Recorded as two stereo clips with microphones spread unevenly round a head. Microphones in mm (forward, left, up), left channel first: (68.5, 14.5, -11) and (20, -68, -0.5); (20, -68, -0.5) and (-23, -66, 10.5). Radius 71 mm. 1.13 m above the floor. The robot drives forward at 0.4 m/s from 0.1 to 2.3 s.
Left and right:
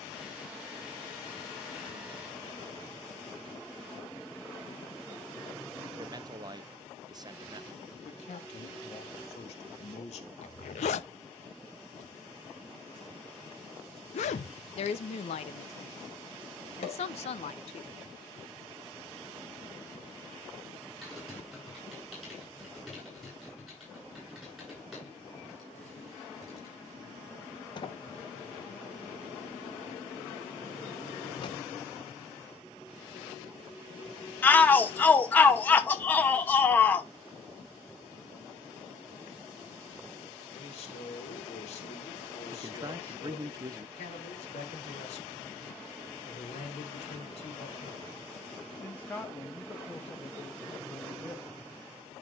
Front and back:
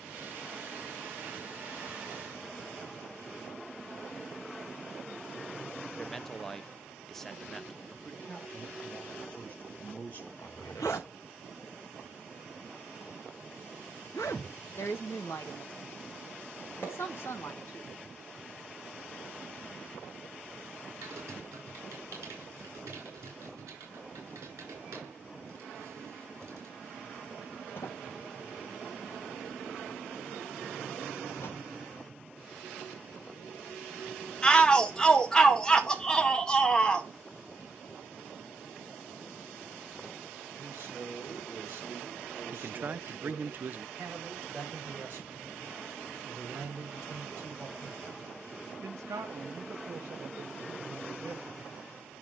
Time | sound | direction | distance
6.0 | a man speaking | 75° right | 0.8 m
8.1 | a man speaking | 70° left | 1.7 m
10.4 | a zipper | 70° left | 0.6 m
14.8 | a woman speaking | 50° left | 0.7 m
16.8 | a pop | 75° left | 2.5 m
21.0 | typing on a keyboard | 150° left | 5 m
27.8 | a sliding door | 30° left | 0.9 m
34.4 | a shout | 15° left | 0.6 m
40.5 | a man speaking | 70° left | 4 m
42.5 | a man speaking | 150° right | 0.6 m
44.0 | a man speaking | 75° left | 3.5 m
48.8 | a man speaking | 140° left | 1.1 m